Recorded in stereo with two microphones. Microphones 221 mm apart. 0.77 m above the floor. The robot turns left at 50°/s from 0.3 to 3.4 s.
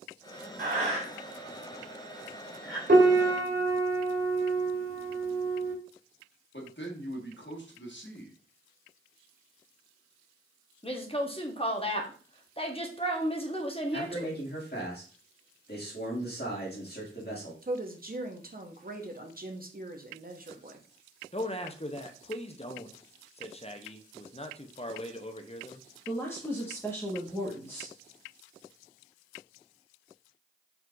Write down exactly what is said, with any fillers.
But then you would be close to the sea. Missus Kosu called out. They've just thrown Missus Lewis in here After too. making her fast, they swarmed the sides and searched the vessel. Toda's jeering tongue grated on Jim's ears immeasurably. Don't ask her that. Please don't, said Shaggy, who was not too far away to overhear them. The last was of special importance.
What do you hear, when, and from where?
0.6 s breathing: 45° right (ahead or behind), 1.8 m; by 2.8 s 65° left (ahead or behind), 1.8 m
2.9 s a piano: 45° right (ahead or behind), 1.0 m; by 5.8 s 75° right (ahead or behind), 1.0 m
6.5 s a man speaking: 55° left (ahead or behind), 1.2 m
10.8 s a woman speaking: 25° left (ahead or behind), 0.9 m
13.9 s a man speaking: 45° left (ahead or behind), 1.8 m
17.6 s a woman speaking: 40° right (ahead or behind), 0.8 m
21.3 s a man speaking: 30° left (ahead or behind), 0.5 m
26.1 s a woman speaking: 10° left (ahead or behind), 1.0 m